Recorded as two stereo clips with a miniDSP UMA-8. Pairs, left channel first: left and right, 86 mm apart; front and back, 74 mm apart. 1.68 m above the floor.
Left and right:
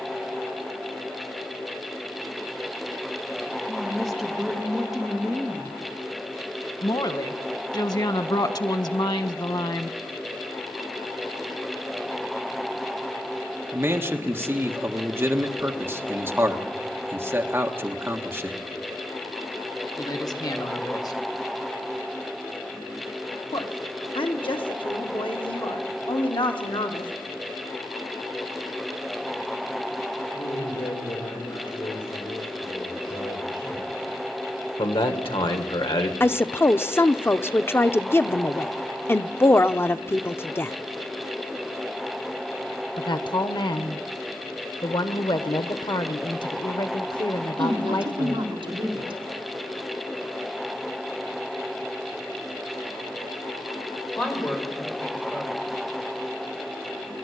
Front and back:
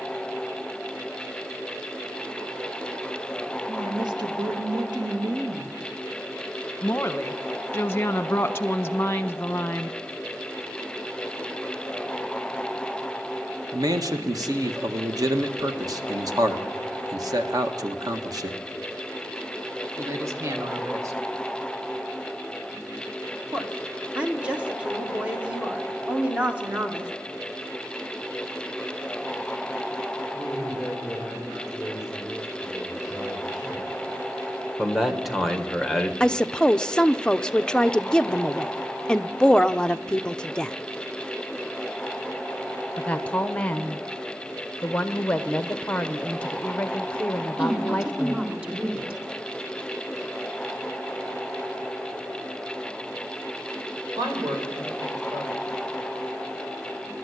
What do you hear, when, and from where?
3.7 s a woman speaking: straight behind, 2.5 m
6.8 s a woman speaking: 60° left, 1.4 m
13.7 s a man speaking: 155° right, 1.6 m
20.0 s a man speaking: 135° left, 1.8 m
23.5 s a woman speaking: 105° left, 2 m
30.3 s a man speaking: 100° left, 5 m
34.8 s a man speaking: 90° left, 2 m
36.2 s a woman speaking: 65° left, 0.5 m
43.0 s a woman speaking: 70° left, 0.9 m
47.6 s a woman speaking: 110° right, 4.5 m
54.2 s a woman speaking: 160° left, 7.5 m